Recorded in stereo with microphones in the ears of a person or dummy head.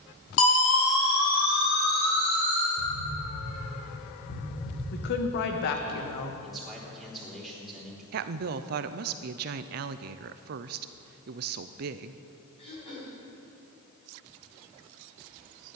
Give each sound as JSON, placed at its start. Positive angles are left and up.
{"t": 0.4, "sound": "a siren", "side_deg": 80, "distance_m": 4.0}
{"t": 2.8, "sound": "an explosion", "side_deg": 65, "distance_m": 2.5}
{"t": 4.9, "sound": "a woman speaking", "side_deg": 60, "distance_m": 1.8}
{"t": 6.4, "sound": "a man speaking", "side_deg": 0, "distance_m": 3.5}
{"t": 8.1, "sound": "a woman speaking", "side_deg": -45, "distance_m": 0.6}
{"t": 12.6, "sound": "throat clearing", "side_deg": 35, "distance_m": 4.5}